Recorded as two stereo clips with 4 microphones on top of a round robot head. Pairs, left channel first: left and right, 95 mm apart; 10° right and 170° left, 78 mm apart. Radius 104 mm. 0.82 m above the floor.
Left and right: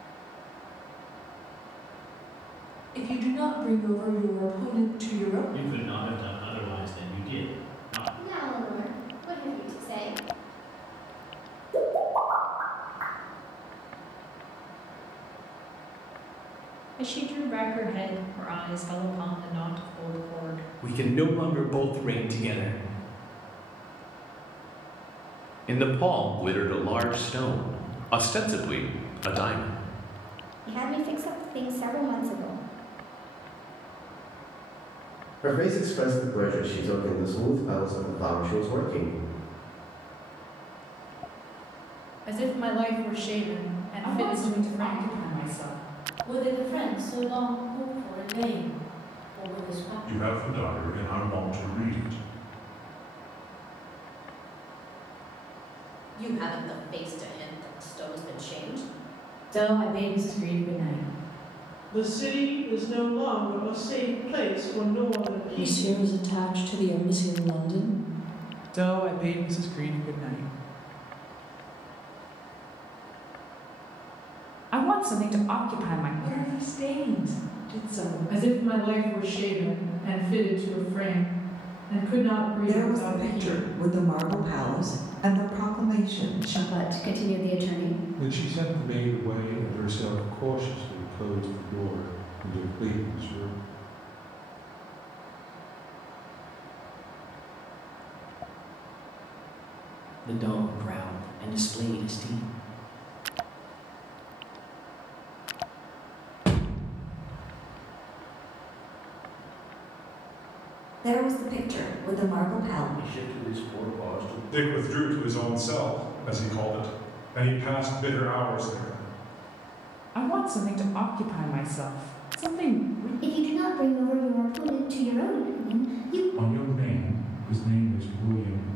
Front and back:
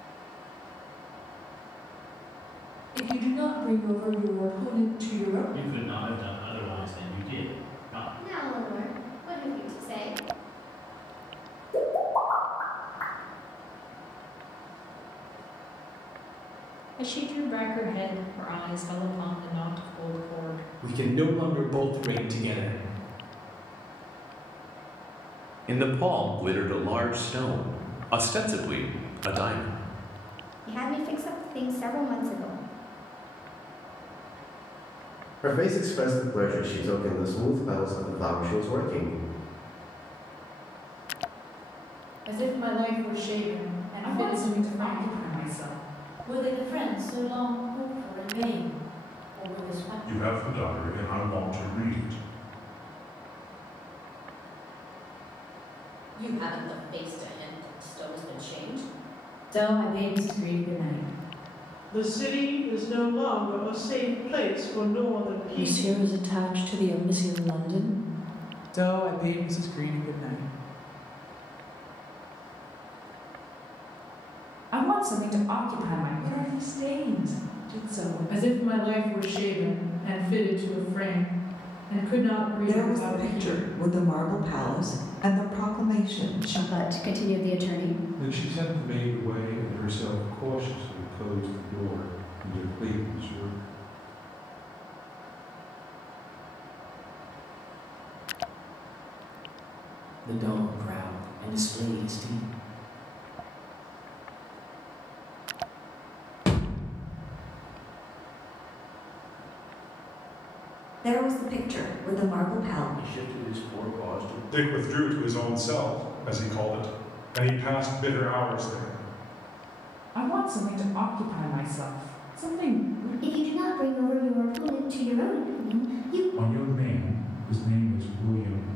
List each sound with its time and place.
3.0 s a woman speaking: straight behind, 1.7 m
5.5 s a man speaking: 135° right, 1.5 m
8.2 s a woman speaking: 110° right, 1.2 m
11.7 s a pop: 40° right, 1.3 m
17.0 s a woman speaking: 5° right, 0.7 m
20.8 s a man speaking: 155° left, 0.8 m
25.7 s a man speaking: 150° left, 0.6 m
30.7 s a woman speaking: 90° right, 0.6 m
35.4 s a man speaking: 40° left, 0.8 m
42.3 s a woman speaking: straight behind, 1.0 m
44.0 s a woman speaking: 125° right, 1.6 m
46.2 s a woman speaking: 130° right, 1.9 m
50.0 s a man speaking: 20° left, 1.9 m
56.2 s a woman speaking: 175° left, 1.4 m
59.5 s a woman speaking: 10° right, 1.9 m
61.9 s a woman speaking: 35° left, 0.9 m
65.6 s a woman speaking: 100° left, 0.7 m
68.7 s a woman speaking: 10° right, 0.6 m
74.7 s a woman speaking: 165° right, 0.8 m
76.2 s a woman speaking: 165° left, 1.1 m
78.3 s a woman speaking: 5° left, 1.9 m
82.7 s a woman speaking: 40° right, 0.9 m
86.7 s a woman speaking: 35° left, 0.6 m
88.2 s a man speaking: 130° right, 0.5 m
100.2 s a man speaking: 165° left, 0.8 m
106.5 s a thud: 15° left, 0.6 m
111.0 s a woman speaking: 85° right, 1.1 m
113.0 s a man speaking: 25° left, 1.9 m
114.5 s a man speaking: 30° left, 1.0 m
120.2 s a woman speaking: straight behind, 0.5 m
123.2 s a woman speaking: 165° right, 1.1 m
126.3 s a man speaking: 15° left, 1.7 m